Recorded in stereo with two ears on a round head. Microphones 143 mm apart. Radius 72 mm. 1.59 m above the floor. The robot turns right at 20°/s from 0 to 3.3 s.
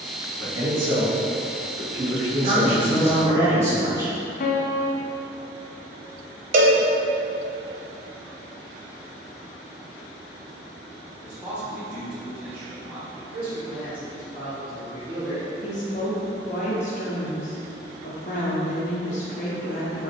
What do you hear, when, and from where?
0.4 s a man speaking: 95° right, 1.3 m; by 3.4 s 35° right, 1.3 m
2.4 s a man speaking: 35° right (ahead or behind), 1.4 m; by 4.1 s 15° right (ahead or behind), 1.4 m
4.4 s a piano: 45° left (ahead or behind), 0.5 m
6.5 s a cowbell: 50° right (ahead or behind), 0.6 m
11.2 s a man speaking: 10° right (ahead or behind), 1.3 m
13.1 s a man speaking: 50° right (ahead or behind), 1.6 m
15.6 s a woman speaking: 50° left (ahead or behind), 0.9 m